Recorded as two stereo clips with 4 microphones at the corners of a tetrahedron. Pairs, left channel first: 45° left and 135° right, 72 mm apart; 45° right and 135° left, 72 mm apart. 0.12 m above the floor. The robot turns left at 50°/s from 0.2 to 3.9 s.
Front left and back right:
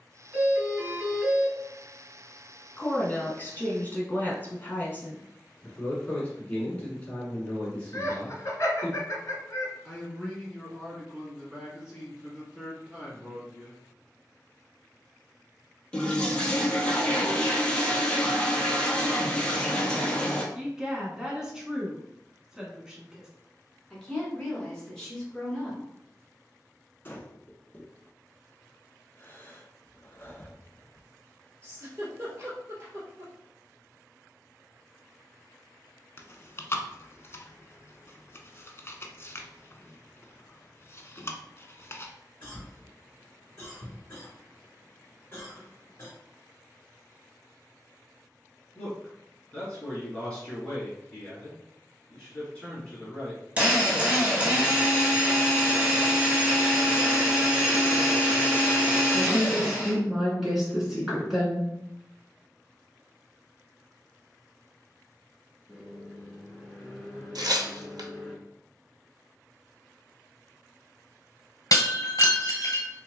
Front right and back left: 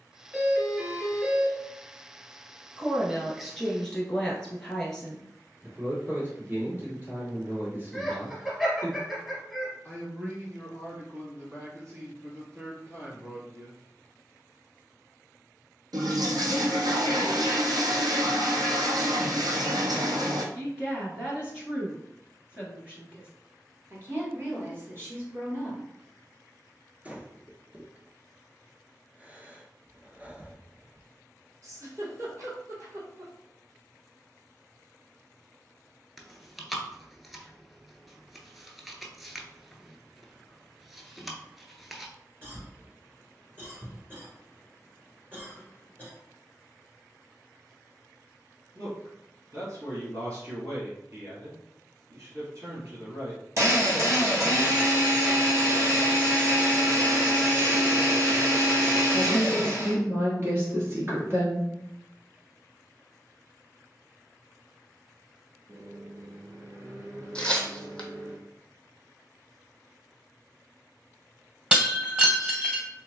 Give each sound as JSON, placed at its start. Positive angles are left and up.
{"t": 0.3, "sound": "a doorbell", "azimuth_deg": -120, "distance_m": 2.0}
{"t": 2.8, "sound": "a woman speaking", "azimuth_deg": 85, "distance_m": 1.2}
{"t": 5.6, "sound": "a man speaking", "azimuth_deg": 100, "distance_m": 1.3}
{"t": 7.9, "sound": "laughter", "azimuth_deg": 55, "distance_m": 1.7}
{"t": 9.8, "sound": "a man speaking", "azimuth_deg": 145, "distance_m": 1.7}
{"t": 15.9, "sound": "a toilet flushing", "azimuth_deg": 120, "distance_m": 0.8}
{"t": 20.5, "sound": "a woman speaking", "azimuth_deg": 165, "distance_m": 1.4}
{"t": 23.9, "sound": "a woman speaking", "azimuth_deg": 115, "distance_m": 1.7}
{"t": 27.1, "sound": "breathing", "azimuth_deg": 85, "distance_m": 0.6}
{"t": 31.6, "sound": "a giggle", "azimuth_deg": 180, "distance_m": 1.6}
{"t": 36.2, "sound": "chewing", "azimuth_deg": 45, "distance_m": 0.5}
{"t": 42.4, "sound": "a cough", "azimuth_deg": 95, "distance_m": 1.6}
{"t": 48.8, "sound": "a man speaking", "azimuth_deg": 115, "distance_m": 1.9}
{"t": 53.6, "sound": "a drill", "azimuth_deg": 160, "distance_m": 1.7}
{"t": 59.1, "sound": "a woman speaking", "azimuth_deg": 140, "distance_m": 1.8}
{"t": 65.7, "sound": "a microwave", "azimuth_deg": 135, "distance_m": 1.7}
{"t": 67.3, "sound": "tearing paper", "azimuth_deg": -120, "distance_m": 0.7}
{"t": 71.7, "sound": "breaking glass", "azimuth_deg": 65, "distance_m": 1.3}